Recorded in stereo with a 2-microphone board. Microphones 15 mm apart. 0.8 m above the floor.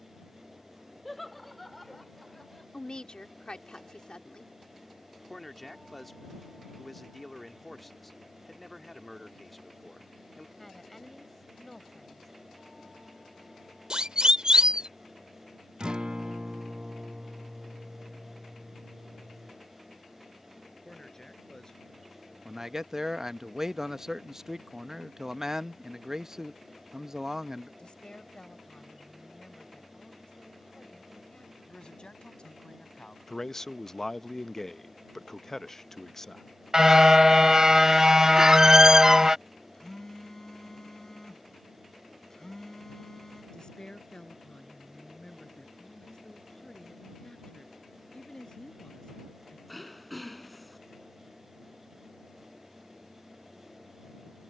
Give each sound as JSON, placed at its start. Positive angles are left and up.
{"t": 1.1, "sound": "laughter", "side_deg": 0}
{"t": 2.7, "sound": "a woman speaking", "side_deg": 60}
{"t": 5.3, "sound": "a man speaking", "side_deg": 5}
{"t": 10.6, "sound": "a woman speaking", "side_deg": 10}
{"t": 13.9, "sound": "a siren", "side_deg": -55}
{"t": 15.8, "sound": "a guitar", "side_deg": -55}
{"t": 20.8, "sound": "a man speaking", "side_deg": 35}
{"t": 22.4, "sound": "a man speaking", "side_deg": -35}
{"t": 27.8, "sound": "a woman speaking", "side_deg": 65}
{"t": 31.7, "sound": "a man speaking", "side_deg": 65}
{"t": 33.3, "sound": "a man speaking", "side_deg": 15}
{"t": 36.7, "sound": "a car horn", "side_deg": -30}
{"t": 38.4, "sound": "a squeak", "side_deg": -25}
{"t": 39.7, "sound": "a phone buzzing", "side_deg": 35}
{"t": 43.5, "sound": "a woman speaking", "side_deg": 45}
{"t": 49.7, "sound": "throat clearing", "side_deg": 5}